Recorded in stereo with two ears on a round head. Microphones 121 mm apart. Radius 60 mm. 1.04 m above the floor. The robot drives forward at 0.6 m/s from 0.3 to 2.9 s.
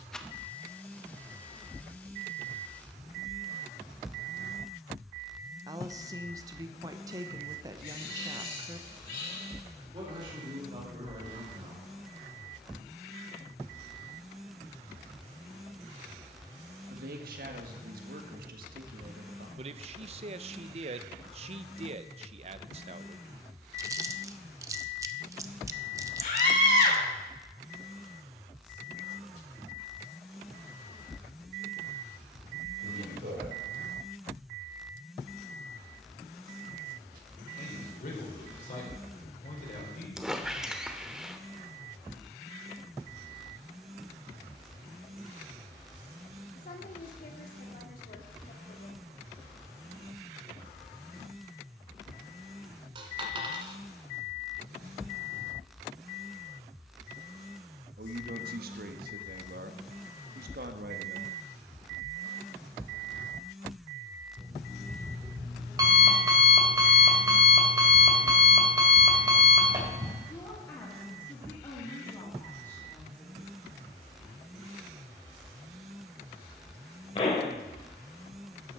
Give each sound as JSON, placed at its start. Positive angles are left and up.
{"t": 0.1, "sound": "a rattle", "side_deg": 5, "distance_m": 0.7}
{"t": 5.7, "sound": "a woman speaking", "side_deg": -25, "distance_m": 0.9}
{"t": 7.8, "sound": "a bird", "side_deg": 75, "distance_m": 5.5}
{"t": 9.9, "sound": "a man speaking", "side_deg": -35, "distance_m": 4.0}
{"t": 16.9, "sound": "a man speaking", "side_deg": -75, "distance_m": 1.7}
{"t": 19.6, "sound": "a man speaking", "side_deg": -50, "distance_m": 0.5}
{"t": 23.8, "sound": "chewing", "side_deg": -25, "distance_m": 0.6}
{"t": 26.2, "sound": "a scream", "side_deg": 60, "distance_m": 4.5}
{"t": 32.8, "sound": "a man speaking", "side_deg": -85, "distance_m": 2.0}
{"t": 37.6, "sound": "a man speaking", "side_deg": 65, "distance_m": 4.0}
{"t": 40.2, "sound": "a squeak", "side_deg": -5, "distance_m": 0.9}
{"t": 46.5, "sound": "a woman speaking", "side_deg": 65, "distance_m": 1.9}
{"t": 53.0, "sound": "a dropped coin", "side_deg": -35, "distance_m": 1.6}
{"t": 58.0, "sound": "a man speaking", "side_deg": -75, "distance_m": 1.1}
{"t": 64.4, "sound": "an alarm clock", "side_deg": -25, "distance_m": 2.0}
{"t": 70.3, "sound": "a woman speaking", "side_deg": 25, "distance_m": 2.5}
{"t": 77.2, "sound": "a pop", "side_deg": 45, "distance_m": 2.5}